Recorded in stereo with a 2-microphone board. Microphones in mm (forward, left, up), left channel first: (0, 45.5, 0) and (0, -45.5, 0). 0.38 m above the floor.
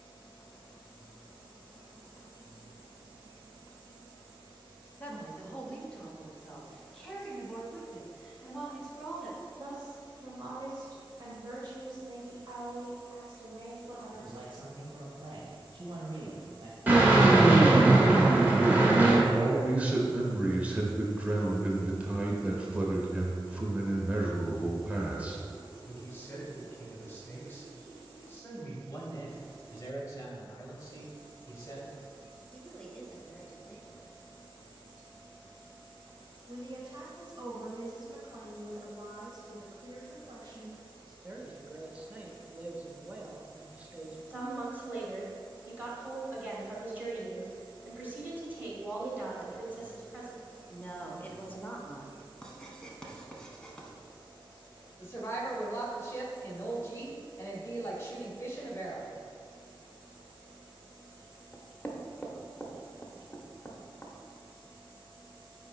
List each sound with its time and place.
5.0 s a woman speaking: 20° left (ahead or behind), 1.0 m; by 9.4 s 5° left (ahead or behind), 3.5 m
9.6 s a woman speaking: 45° right (ahead or behind), 1.2 m
14.1 s a man speaking: 60° right (ahead or behind), 1.7 m
16.9 s a drill: 20° right (ahead or behind), 1.6 m
19.3 s a man speaking: 15° right (ahead or behind), 1.1 m
25.9 s a man speaking: 25° left (ahead or behind), 1.5 m
28.9 s a man speaking: 35° left (ahead or behind), 2.5 m
32.5 s a woman speaking: 10° left (ahead or behind), 1.2 m
36.5 s a woman speaking: 55° right (ahead or behind), 1.6 m
41.2 s a man speaking: 15° right (ahead or behind), 0.9 m
44.3 s a woman speaking: 20° right (ahead or behind), 1.5 m
50.7 s a woman speaking: 20° left (ahead or behind), 0.8 m
52.4 s writing: 10° left (ahead or behind), 1.1 m
55.0 s a woman speaking: 30° left (ahead or behind), 1.5 m
61.5 s knocking: 20° left (ahead or behind), 0.9 m